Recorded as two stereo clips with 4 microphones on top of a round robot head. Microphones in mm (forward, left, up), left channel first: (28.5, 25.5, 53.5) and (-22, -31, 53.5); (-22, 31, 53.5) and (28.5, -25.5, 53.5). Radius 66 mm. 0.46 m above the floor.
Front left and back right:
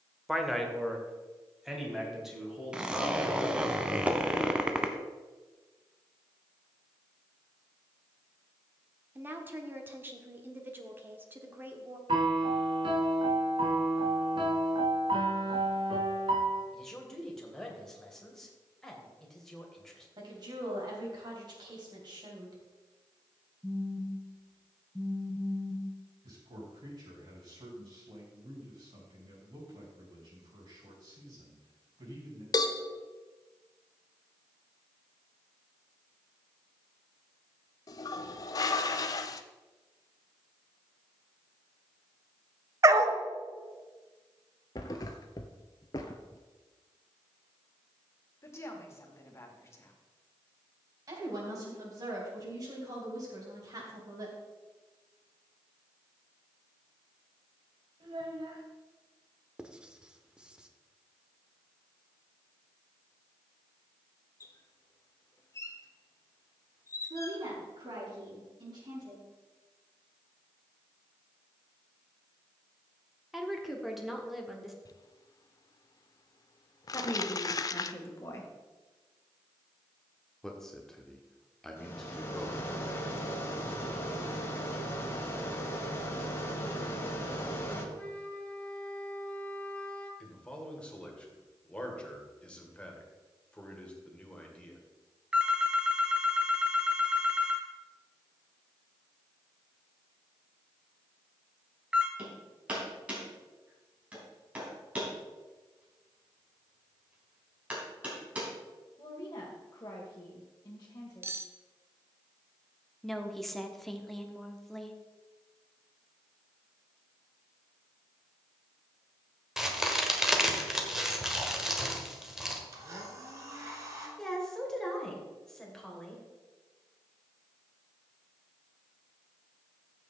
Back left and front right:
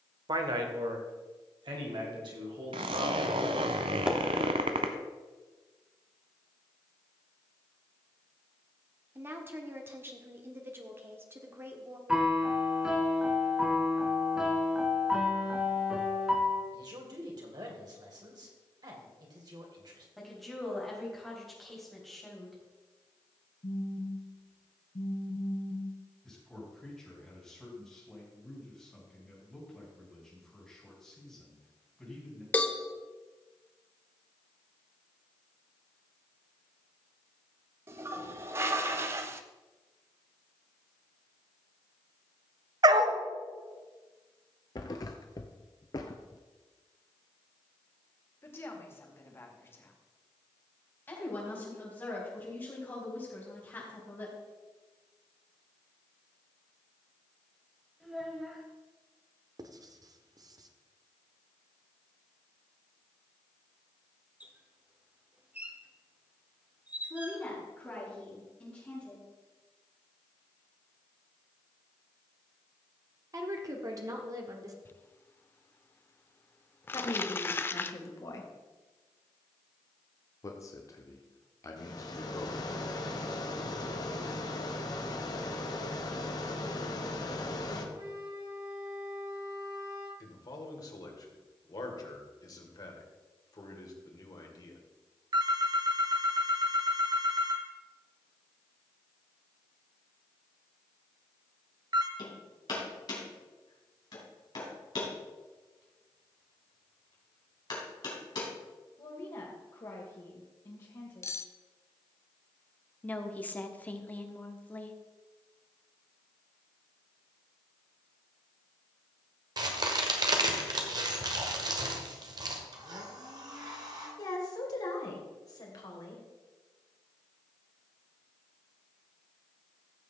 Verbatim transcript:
finite or any magnitude holds bounded authority. And now turn your attention from the individual case to the Great War. It is your duty to learn his lessons, and it is your interest. Like a jewel, every cartridge casement showed. This poor creature had a certain slight root of something that looked like religion for a short season, but even then. But tell me something about yourself. Everyone must have observed what are usually called the whiskers on a cat's upper lip. Florina, cried he, enchanted. Edward Cooper did not live on this. That may be, answered the boy. But, said Teddy, I mean to do both. In the following selection, larger is emphatic, for it is the new idea. Florina, cried he, enchanted. No, he said faintly and mournfully. Yes, so did I, said Polly.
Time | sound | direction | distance
0.3 | a man speaking | 40° right | 1.4 m
2.7 | a zipper | 55° right | 0.6 m
4.1 | a splash | 110° right | 1.4 m
9.2 | a woman speaking | 85° right | 1.6 m
12.1 | a piano | 130° right | 1.3 m
16.7 | a man speaking | 35° right | 2.5 m
20.2 | a woman speaking | 140° right | 3.5 m
23.6 | a phone buzzing | 130° left | 2 m
26.2 | a man speaking | 145° right | 5.5 m
32.5 | a cowbell | 65° left | 1.3 m
37.9 | a toilet flushing | 10° left | 0.6 m
42.8 | a dog barking | 85° right | 0.7 m
44.8 | a thud | 95° left | 0.9 m
48.4 | a woman speaking | 85° left | 2 m
51.1 | a woman speaking | 165° right | 4 m
58.0 | a child speaking | 140° right | 2 m
59.6 | writing | 55° right | 1.0 m
64.4 | a squeak | 20° left | 1.1 m
67.1 | a woman speaking | 155° right | 5.5 m
73.3 | a woman speaking | 45° right | 1.5 m
74.8 | crumpling | 75° left | 0.6 m
76.9 | a woman speaking | 95° left | 1.9 m
80.4 | a man speaking | 130° left | 1.1 m
81.8 | a rattle | 105° left | 1.4 m
88.0 | a flute | 20° right | 2 m
90.2 | a man speaking | 120° left | 2 m
95.3 | a phone ringing | 55° right | 1.3 m
102.2 | hammering | 155° left | 3.5 m
109.0 | a woman speaking | 100° left | 1.9 m
111.2 | cutlery clinking | 175° left | 0.7 m
113.0 | a woman speaking | 130° left | 1.2 m
119.6 | a crack | 50° right | 1.5 m
122.7 | a blender | 80° right | 1.9 m
124.2 | a woman speaking | 130° left | 2.5 m